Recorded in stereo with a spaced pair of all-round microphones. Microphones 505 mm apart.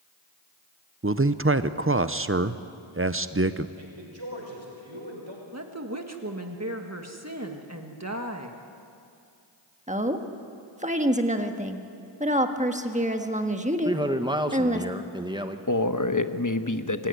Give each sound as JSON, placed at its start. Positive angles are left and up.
{"t": 1.0, "sound": "a man speaking", "side_deg": -25, "distance_m": 0.7}
{"t": 3.8, "sound": "a man speaking", "side_deg": -60, "distance_m": 5.5}
{"t": 5.5, "sound": "a woman speaking", "side_deg": -30, "distance_m": 1.7}
{"t": 9.9, "sound": "a woman speaking", "side_deg": -15, "distance_m": 1.3}
{"t": 13.8, "sound": "a man speaking", "side_deg": -10, "distance_m": 1.2}
{"t": 15.7, "sound": "a man speaking", "side_deg": 35, "distance_m": 1.0}